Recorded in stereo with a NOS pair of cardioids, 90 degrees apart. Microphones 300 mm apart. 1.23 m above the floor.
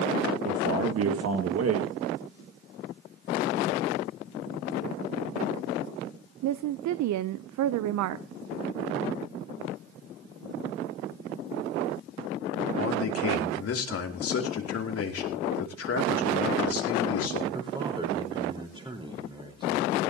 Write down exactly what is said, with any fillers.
So far, we have found a way. Missus Vivian further remarked. On they came, and this time with such determination that the trappers were not to stand the assault. Her father had been returning.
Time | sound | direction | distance
0.4 | a man speaking | 55° right | 1.7 m
6.4 | a woman speaking | 65° right | 0.6 m
12.8 | a man speaking | 50° left | 2.5 m
17.5 | a man speaking | 15° right | 4 m